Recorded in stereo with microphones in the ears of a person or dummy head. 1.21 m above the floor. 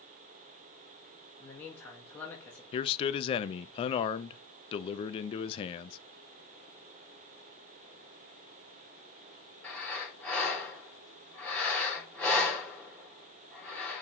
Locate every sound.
1.4 s a man speaking: 10° left (ahead or behind), 2.0 m
2.7 s a man speaking: 30° left (ahead or behind), 0.6 m
9.6 s breathing: 10° left (ahead or behind), 3.5 m